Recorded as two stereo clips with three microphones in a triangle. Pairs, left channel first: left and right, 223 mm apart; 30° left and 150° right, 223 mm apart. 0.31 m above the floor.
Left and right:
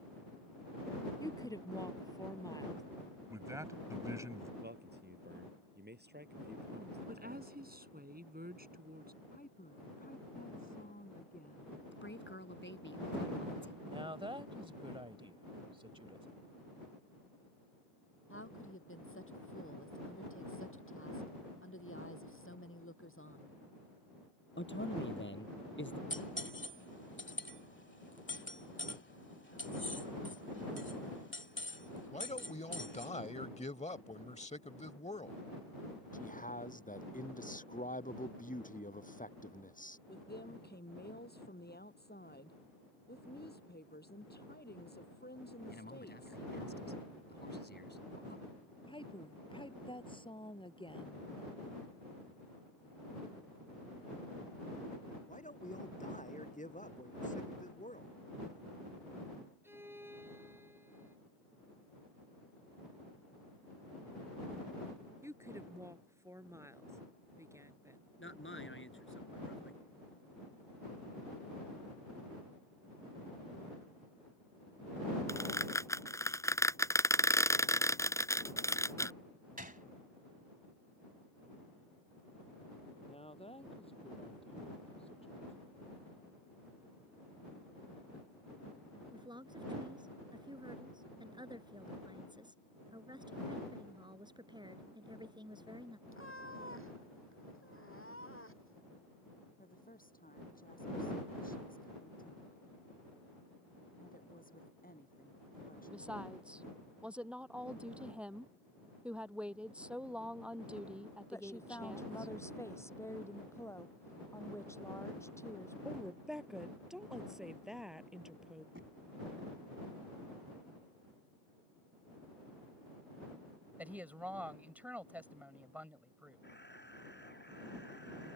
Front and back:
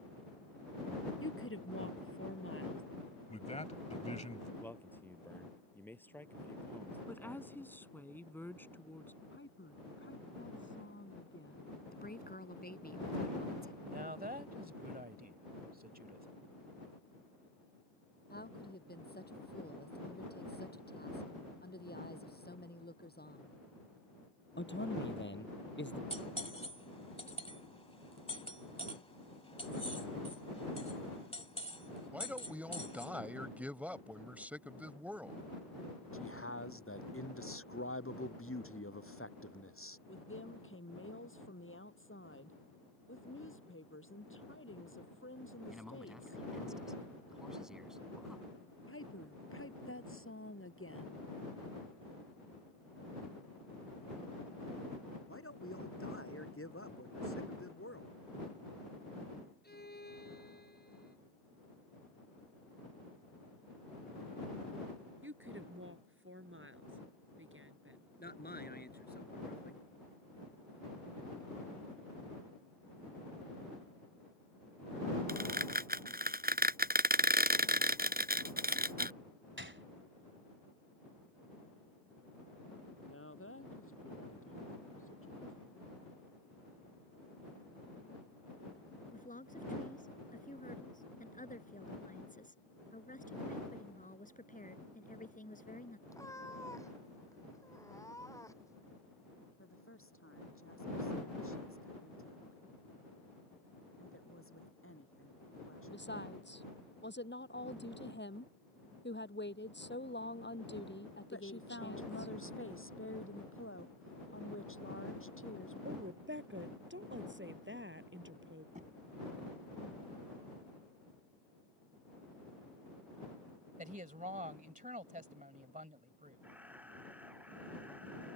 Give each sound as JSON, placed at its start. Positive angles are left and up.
{"t": 1.2, "sound": "a woman speaking", "azimuth_deg": 15}
{"t": 3.3, "sound": "a man speaking", "azimuth_deg": -20}
{"t": 4.6, "sound": "a man speaking", "azimuth_deg": -50}
{"t": 7.1, "sound": "a woman speaking", "azimuth_deg": -50}
{"t": 9.3, "sound": "a woman speaking", "azimuth_deg": 50}
{"t": 11.9, "sound": "a woman speaking", "azimuth_deg": 70}
{"t": 13.8, "sound": "a woman speaking", "azimuth_deg": -145}
{"t": 18.3, "sound": "a woman speaking", "azimuth_deg": 75}
{"t": 24.6, "sound": "a man speaking", "azimuth_deg": 60}
{"t": 26.1, "sound": "cutlery clinking", "azimuth_deg": 90}
{"t": 32.1, "sound": "a man speaking", "azimuth_deg": 130}
{"t": 36.1, "sound": "a man speaking", "azimuth_deg": 40}
{"t": 40.1, "sound": "a woman speaking", "azimuth_deg": 50}
{"t": 45.7, "sound": "a man speaking", "azimuth_deg": 125}
{"t": 48.9, "sound": "a woman speaking", "azimuth_deg": 25}
{"t": 55.3, "sound": "a man speaking", "azimuth_deg": 35}
{"t": 59.6, "sound": "a violin", "azimuth_deg": -10}
{"t": 65.2, "sound": "a woman speaking", "azimuth_deg": -165}
{"t": 68.2, "sound": "a man speaking", "azimuth_deg": 70}
{"t": 75.3, "sound": "a squeak", "azimuth_deg": 165}
{"t": 79.6, "sound": "a gunshot", "azimuth_deg": -135}
{"t": 83.0, "sound": "a woman speaking", "azimuth_deg": 30}
{"t": 89.1, "sound": "a woman speaking", "azimuth_deg": -20}
{"t": 96.1, "sound": "a cat meowing", "azimuth_deg": 105}
{"t": 99.6, "sound": "a woman speaking", "azimuth_deg": 40}
{"t": 105.9, "sound": "a woman speaking", "azimuth_deg": -5}
{"t": 111.3, "sound": "a woman speaking", "azimuth_deg": 15}
{"t": 115.8, "sound": "a woman speaking", "azimuth_deg": -175}
{"t": 118.8, "sound": "knocking", "azimuth_deg": -100}
{"t": 123.8, "sound": "a woman speaking", "azimuth_deg": -170}
{"t": 126.4, "sound": "a camera shutter", "azimuth_deg": 125}